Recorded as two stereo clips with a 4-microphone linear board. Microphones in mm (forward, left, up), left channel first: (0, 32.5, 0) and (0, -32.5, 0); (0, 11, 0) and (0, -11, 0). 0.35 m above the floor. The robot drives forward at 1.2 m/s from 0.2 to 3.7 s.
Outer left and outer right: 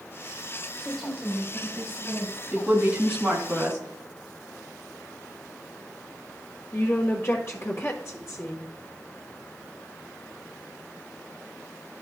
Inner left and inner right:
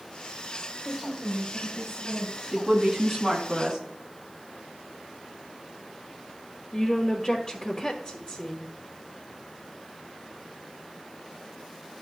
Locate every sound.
0.8 s a woman speaking: centre (ahead or behind), 1.1 m
2.5 s a woman speaking: 15° right (ahead or behind), 2.5 m; by 3.8 s 10° right (ahead or behind), 4 m
6.7 s a woman speaking: 40° left (ahead or behind), 1.4 m